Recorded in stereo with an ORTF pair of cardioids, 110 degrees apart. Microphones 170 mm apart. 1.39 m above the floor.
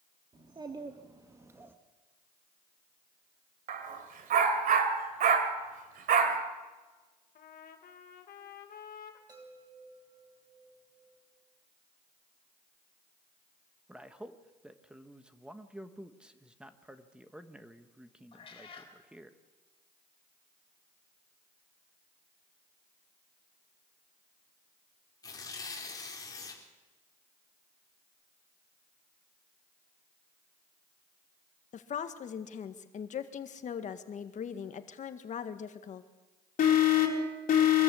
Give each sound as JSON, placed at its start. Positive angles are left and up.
{"t": 0.3, "sound": "a child speaking", "azimuth_deg": -30, "distance_m": 2.5}
{"t": 3.7, "sound": "a dog barking", "azimuth_deg": -60, "distance_m": 2.5}
{"t": 7.3, "sound": "a trumpet", "azimuth_deg": 55, "distance_m": 2.0}
{"t": 9.3, "sound": "a chime", "azimuth_deg": -20, "distance_m": 7.5}
{"t": 13.9, "sound": "a man speaking", "azimuth_deg": -5, "distance_m": 1.4}
{"t": 18.3, "sound": "a cat meowing", "azimuth_deg": 35, "distance_m": 4.0}
{"t": 25.2, "sound": "tearing paper", "azimuth_deg": 20, "distance_m": 4.0}
{"t": 31.7, "sound": "a woman speaking", "azimuth_deg": 45, "distance_m": 1.8}
{"t": 36.6, "sound": "an alarm", "azimuth_deg": 55, "distance_m": 4.0}